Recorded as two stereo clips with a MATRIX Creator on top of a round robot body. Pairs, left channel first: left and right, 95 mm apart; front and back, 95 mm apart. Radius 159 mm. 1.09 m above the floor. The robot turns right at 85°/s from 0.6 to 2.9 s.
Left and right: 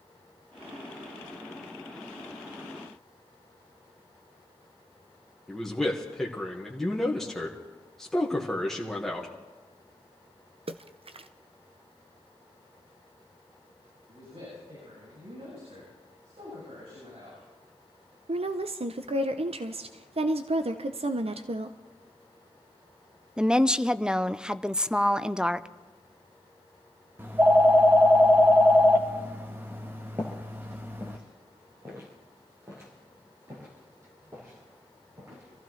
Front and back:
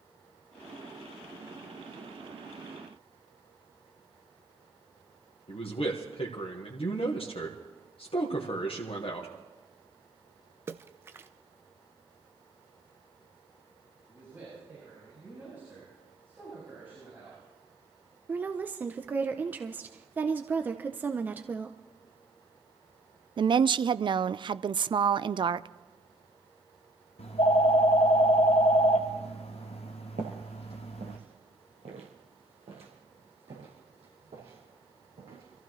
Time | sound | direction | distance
5.5 | a man speaking | 5° left | 1.6 m
10.7 | a splash | 115° right | 0.6 m
14.1 | a man speaking | 110° right | 9.5 m
18.3 | a woman speaking | 110° right | 0.6 m
23.4 | a woman speaking | 170° right | 0.6 m
27.2 | a phone ringing | 20° right | 1.0 m
30.2 | footsteps | 165° right | 1.4 m